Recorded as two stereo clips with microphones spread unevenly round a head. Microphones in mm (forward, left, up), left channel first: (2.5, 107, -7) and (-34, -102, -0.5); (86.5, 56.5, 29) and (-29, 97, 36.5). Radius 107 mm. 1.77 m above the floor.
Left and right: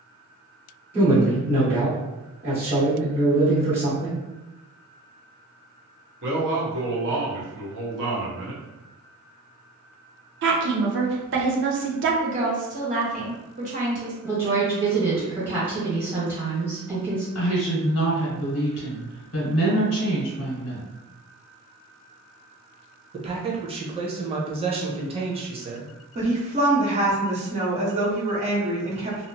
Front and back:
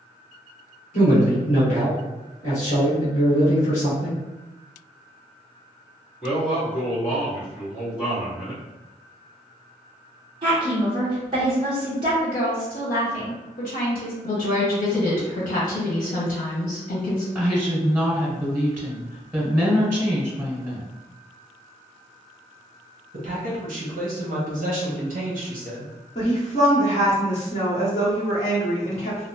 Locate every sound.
0.9 s a man speaking: 25° right, 1.0 m
6.2 s a man speaking: 80° right, 1.1 m
10.4 s a woman speaking: 135° right, 0.7 m
12.2 s a woman speaking: 45° right, 0.9 m
14.2 s a woman speaking: 20° right, 1.2 m
17.4 s a woman speaking: 90° left, 0.8 m
23.1 s a man speaking: 165° right, 0.8 m
26.1 s a woman speaking: 50° right, 0.9 m